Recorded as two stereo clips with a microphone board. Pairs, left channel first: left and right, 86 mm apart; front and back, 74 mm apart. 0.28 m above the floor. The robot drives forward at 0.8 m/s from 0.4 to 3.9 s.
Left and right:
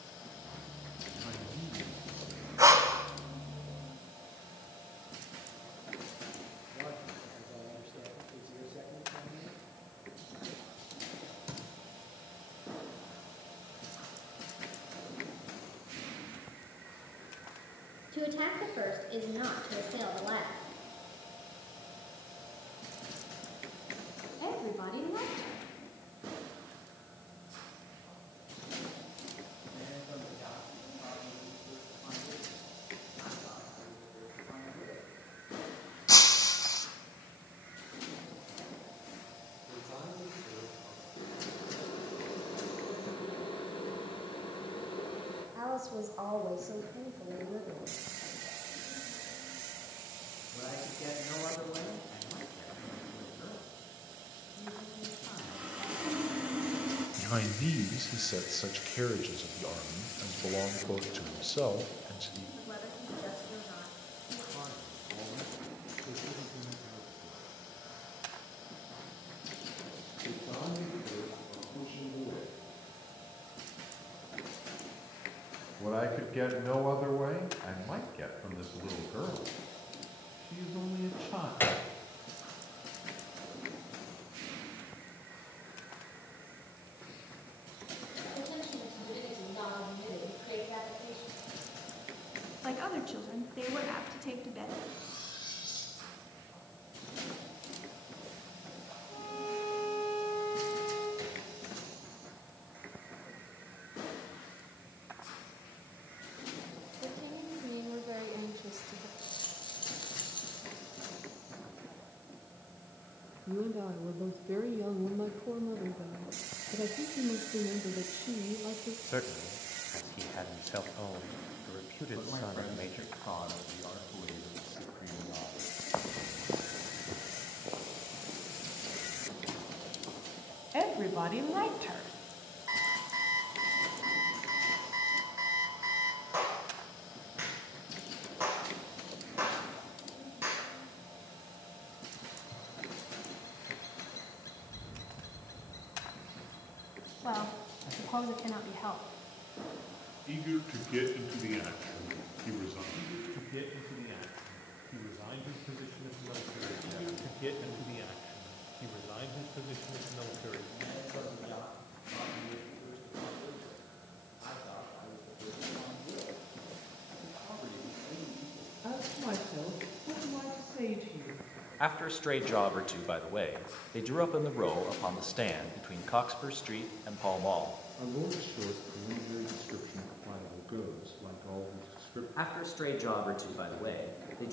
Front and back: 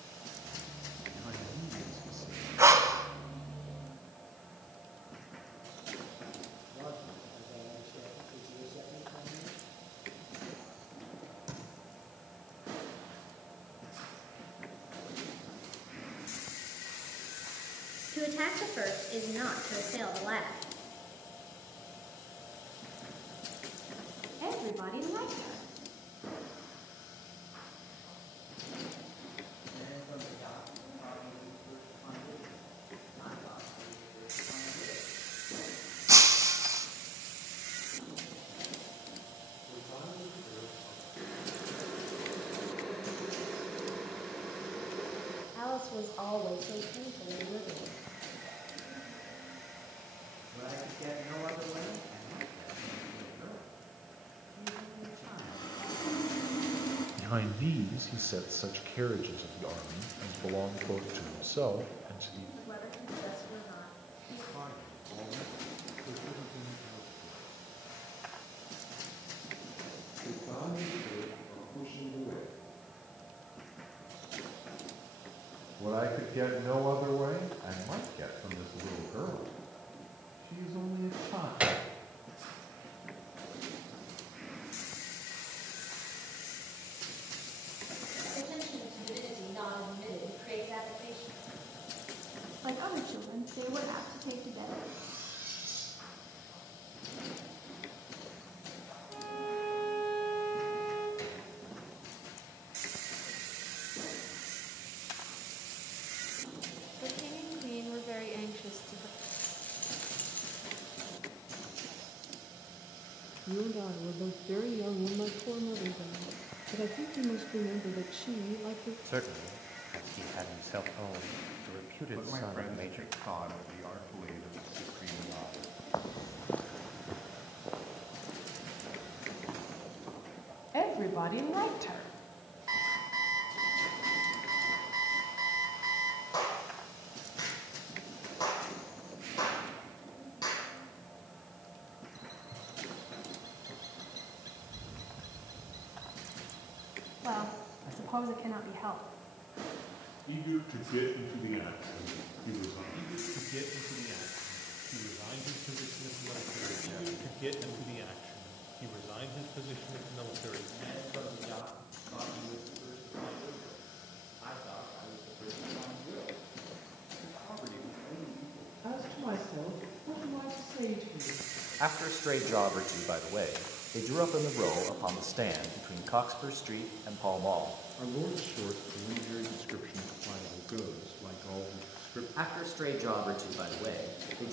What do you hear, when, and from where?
1.1 s a man speaking: 140° right, 2.5 m; by 2.5 s 155° right, 3 m
2.6 s breathing: 135° right, 1.3 m; by 3.1 s 145° right, 1.5 m
6.7 s a man speaking: 165° right, 4 m
11.2 s a crack: 150° right, 4.5 m
18.1 s a woman speaking: 100° right, 3.5 m
24.4 s a woman speaking: 125° left, 3 m
29.7 s a man speaking: 30° left, 9 m
36.1 s breaking glass: 135° left, 1.1 m
39.7 s a man speaking: straight ahead, 8.5 m
41.2 s boiling: 85° left, 2.5 m
45.5 s a woman speaking: 65° right, 1.9 m
50.5 s a man speaking: 145° left, 3.5 m
55.4 s sawing: 15° right, 3 m
57.2 s a man speaking: straight behind, 1.3 m
62.6 s a woman speaking: 30° left, 3.5 m
64.5 s a man speaking: 125° right, 2.0 m
70.2 s a man speaking: 50° left, 4 m
75.8 s a man speaking: straight behind, 2 m
81.6 s a gunshot: 125° left, 1.5 m
88.2 s a woman speaking: 105° left, 9.5 m
92.6 s a woman speaking: 175° right, 3.5 m
94.8 s cutlery clinking: 120° left, 5 m
99.1 s a violin: 90° left, 6 m
101.2 s a gunshot: 45° right, 3.5 m
107.0 s a woman speaking: 75° right, 1.7 m
109.2 s a rattle: 65° left, 2 m
113.5 s a woman speaking: 115° right, 1.1 m
119.0 s a man speaking: 135° left, 1.2 m
122.2 s a man speaking: 110° left, 2 m
125.9 s footsteps: 30° left, 0.6 m; by 130.2 s 105° right, 6 m
130.7 s a woman speaking: 30° right, 2 m
132.7 s an alarm clock: 140° right, 3 m
136.3 s a clap: 25° right, 8.5 m
142.2 s a bird: 145° left, 1.4 m
147.2 s a woman speaking: 140° left, 2.5 m
150.3 s a man speaking: 10° right, 4 m
152.9 s a man speaking: 125° right, 2 m
156.8 s a man speaking: 65° left, 1.4 m
160.7 s a man speaking: 80° left, 6 m
167.2 s a man speaking: 55° right, 5 m
168.8 s a woman speaking: 155° right, 5.5 m
171.8 s a man speaking: 165° left, 1.6 m
178.0 s a man speaking: 105° right, 3 m
182.4 s a man speaking: 135° left, 3 m